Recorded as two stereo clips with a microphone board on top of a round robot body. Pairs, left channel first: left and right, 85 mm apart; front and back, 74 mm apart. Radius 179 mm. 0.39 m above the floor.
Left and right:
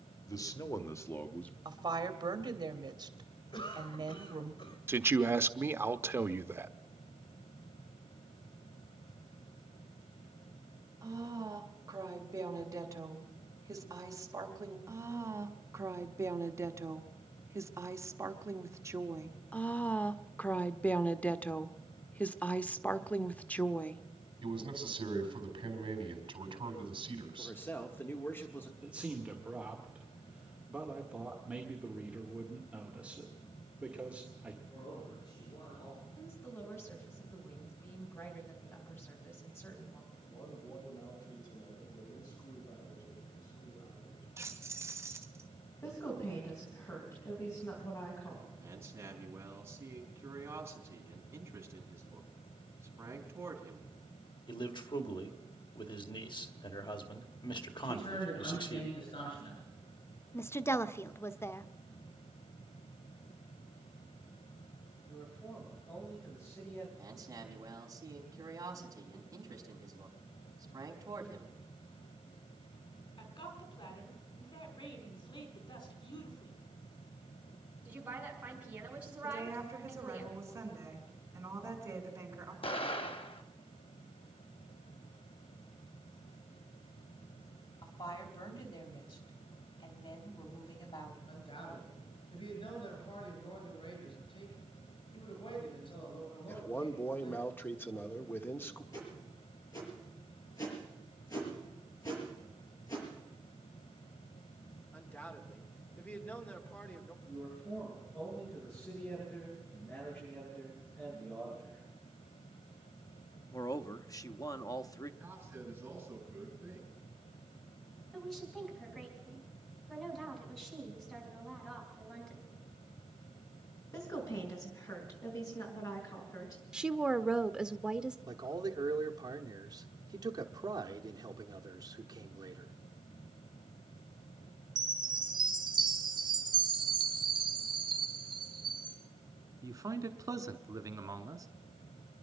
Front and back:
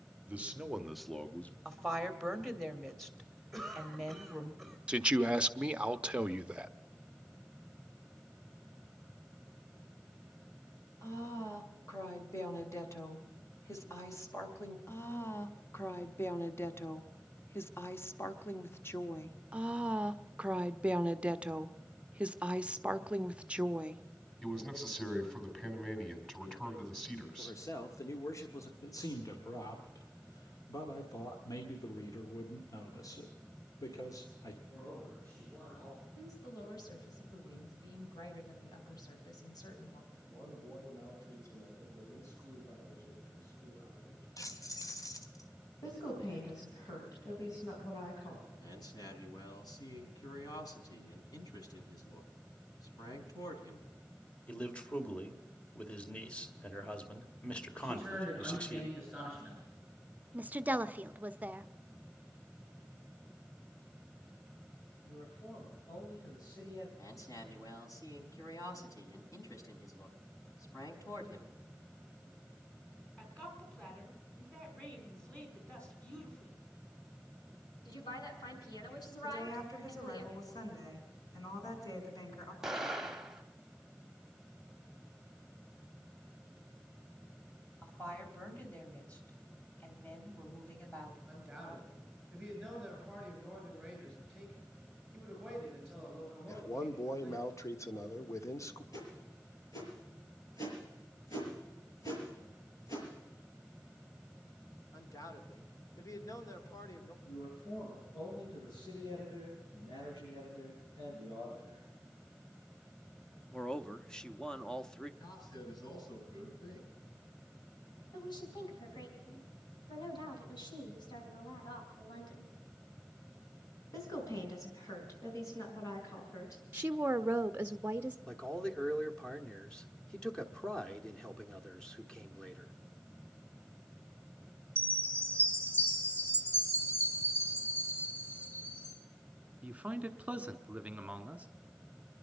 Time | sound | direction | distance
0.3 | a man speaking | 115° left | 1.7 m
1.6 | a woman speaking | 85° right | 2.0 m
3.5 | a cough | 90° left | 3.5 m
4.9 | a man speaking | 120° right | 0.9 m
11.0 | a woman speaking | 45° right | 2.5 m
14.9 | a woman speaking | 45° right | 1.6 m
19.5 | a woman speaking | 135° left | 1.0 m
24.4 | a man speaking | 80° right | 4 m
27.4 | a man speaking | 30° left | 1.5 m
28.8 | a man speaking | 15° right | 2.5 m
34.7 | a man speaking | 70° left | 9 m
36.1 | a woman speaking | 30° left | 4.5 m
40.1 | a man speaking | 50° left | 4.5 m
44.4 | keys jangling | 35° right | 1.8 m
45.8 | a woman speaking | 35° left | 4.5 m
48.6 | a man speaking | 30° right | 4.5 m
54.5 | a man speaking | 70° left | 2 m
57.8 | a man speaking | 90° left | 6.5 m
60.3 | a woman speaking | 125° left | 0.9 m
65.0 | a man speaking | 30° left | 4.5 m
67.0 | a man speaking | 40° right | 4.5 m
73.2 | a woman speaking | 75° left | 5.5 m
77.8 | a woman speaking | 15° right | 5.5 m
79.2 | a woman speaking | 30° right | 6 m
82.6 | an explosion | 95° left | 1.0 m
87.8 | a woman speaking | 70° left | 4 m
91.3 | a man speaking | 85° left | 8 m
96.5 | a man speaking | 30° left | 1.7 m
98.9 | a whoosh | 40° left | 6 m
104.9 | a man speaking | 20° left | 2 m
107.2 | a man speaking | 25° left | 7.5 m
113.5 | a man speaking | 75° left | 1.0 m
115.2 | a man speaking | 20° right | 8 m
118.1 | a woman speaking | 5° left | 5.5 m
123.9 | a woman speaking | 40° left | 5 m
126.7 | a woman speaking | 160° right | 0.9 m
128.3 | a man speaking | 75° right | 1.5 m
134.8 | a chime | 55° right | 3.5 m
139.6 | a man speaking | 115° right | 1.6 m